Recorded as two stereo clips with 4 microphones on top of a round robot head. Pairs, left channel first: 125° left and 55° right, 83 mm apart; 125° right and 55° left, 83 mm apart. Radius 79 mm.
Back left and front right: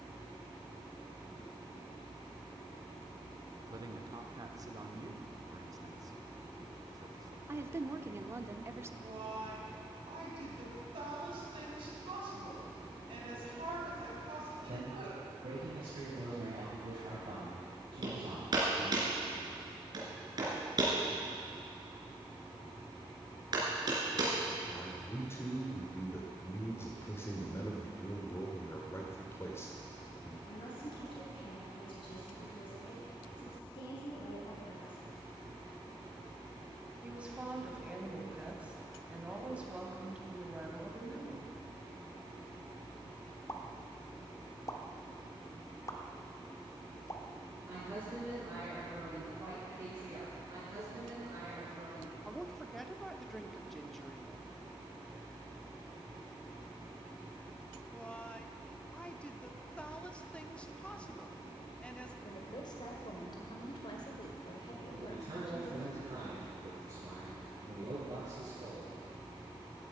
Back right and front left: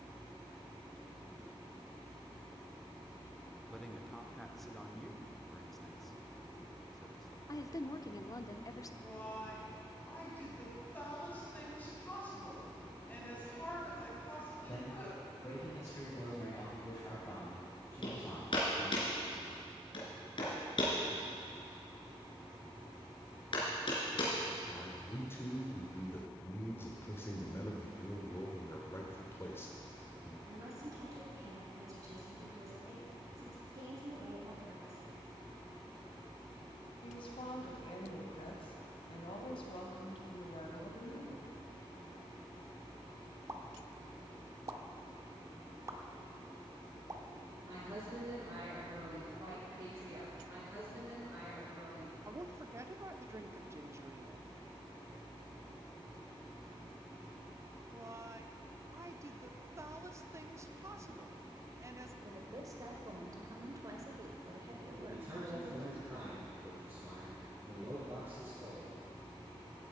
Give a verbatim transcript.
Letting a top hat sit on you, for instance. I have been working in London ever since. Why, I think the foulest thing is possible, and as hard as I possibly then, could. Break in extreme rosemary alcohol triathlon. Jingles on. Routine can be the means of placing the men of the real world in their rightful place. You mustn't take your cat into just because it, it's dancing away at your breast. He was fond of animal pets and always welcomed the arrival of a new one. My husband and I are growing quite patriotic. My husband and I are growing... I won't forget about the drink of ginger ale. Why, I did the foulest things possible, and as... When it looks that fun to come in twice a week for the heavier work... When it turns out for men to cry, but it's fine. When the oat box is full...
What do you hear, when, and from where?
3.7 s a man speaking: 35° right, 1.6 m
7.5 s a woman speaking: 105° right, 1.0 m
9.0 s a woman speaking: 55° right, 4.5 m
14.7 s a man speaking: 65° right, 3.5 m
18.0 s hammering: 95° right, 4 m
24.7 s a man speaking: straight behind, 1.8 m
30.4 s a woman speaking: 105° left, 6 m
37.0 s a woman speaking: 130° right, 2.5 m
43.5 s a pop: 95° left, 1.4 m
47.6 s a woman speaking: 10° left, 6.5 m
50.5 s a woman speaking: 10° right, 7.5 m
52.2 s a woman speaking: 40° left, 1.1 m
57.9 s a woman speaking: 60° left, 1.0 m
62.2 s a woman speaking: 100° left, 2.0 m
64.9 s a man speaking: 10° right, 6.5 m